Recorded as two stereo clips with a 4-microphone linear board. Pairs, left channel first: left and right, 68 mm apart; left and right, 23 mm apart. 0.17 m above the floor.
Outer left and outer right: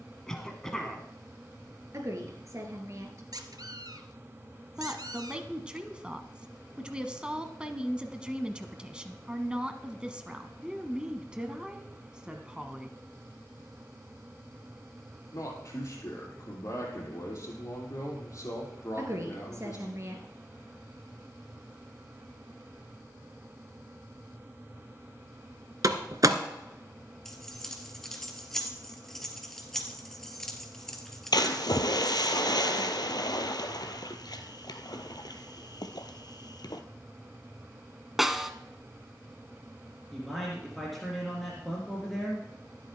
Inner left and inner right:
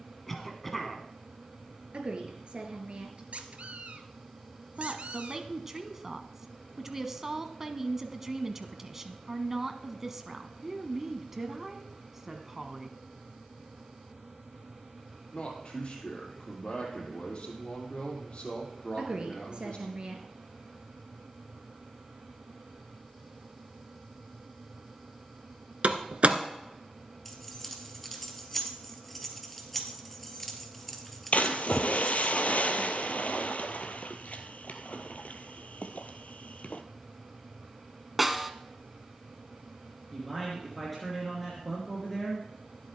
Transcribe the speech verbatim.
Agreed, said Henriette. But the latent dream thoughts, which we have solved by means of the dream interpretation, are not of this realm. Dear me, did I? Said Polly. Not too scared. Come back anyway, said Longbill himself, dropping Agreed, down. Said Henriette. You mind if I turn in on that bump over there?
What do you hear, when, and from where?
0.3 s a cough: 10° left (ahead or behind), 1.3 m
1.9 s a woman speaking: 50° right (ahead or behind), 3 m
3.3 s a squeak: 70° right (ahead or behind), 1.3 m
4.8 s a woman speaking: 15° right (ahead or behind), 1.1 m
10.6 s a woman speaking: 15° right (ahead or behind), 1.1 m
15.3 s a man speaking: 50° left (ahead or behind), 5.5 m
19.0 s a woman speaking: 45° right (ahead or behind), 2.5 m
25.8 s a door slam: 60° right (ahead or behind), 1.3 m
27.2 s keys jangling: 5° left (ahead or behind), 2 m
31.3 s a splash: 80° left, 1.2 m
38.2 s a snare drum: 5° right (ahead or behind), 0.9 m
40.1 s a man speaking: centre (ahead or behind), 3 m